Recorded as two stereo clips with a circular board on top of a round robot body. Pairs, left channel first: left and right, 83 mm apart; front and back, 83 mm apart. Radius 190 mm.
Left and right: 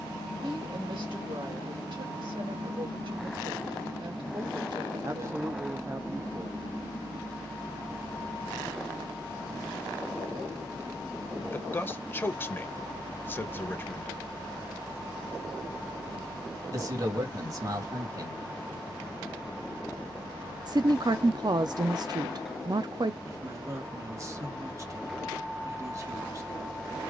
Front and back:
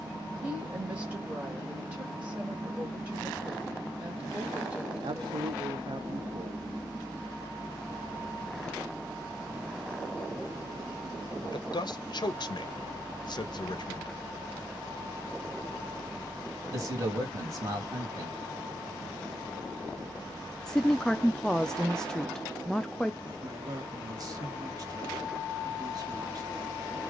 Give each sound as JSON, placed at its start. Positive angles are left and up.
{"t": 0.4, "sound": "a woman speaking", "azimuth_deg": -110, "distance_m": 1.8}
{"t": 5.0, "sound": "a man speaking", "azimuth_deg": -145, "distance_m": 0.5}
{"t": 11.4, "sound": "a man speaking", "azimuth_deg": 25, "distance_m": 0.7}
{"t": 16.7, "sound": "a man speaking", "azimuth_deg": -130, "distance_m": 2.0}
{"t": 20.7, "sound": "a woman speaking", "azimuth_deg": -80, "distance_m": 0.5}
{"t": 23.3, "sound": "a man speaking", "azimuth_deg": -140, "distance_m": 1.4}